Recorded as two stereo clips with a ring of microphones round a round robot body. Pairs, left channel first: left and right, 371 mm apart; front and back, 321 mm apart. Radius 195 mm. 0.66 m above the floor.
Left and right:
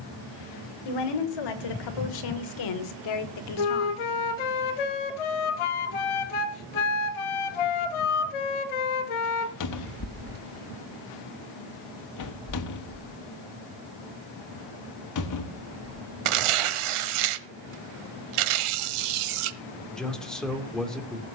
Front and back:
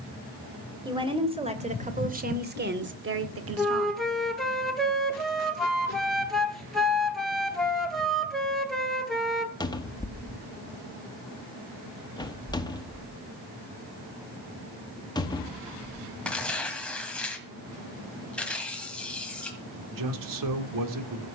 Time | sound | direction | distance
0.8 | a woman speaking | 105° left | 3 m
3.6 | a flute | 90° left | 2.0 m
9.6 | a cupboard door | 75° left | 1.6 m
16.2 | tearing paper | 85° right | 1.1 m
19.9 | a man speaking | straight behind | 2.5 m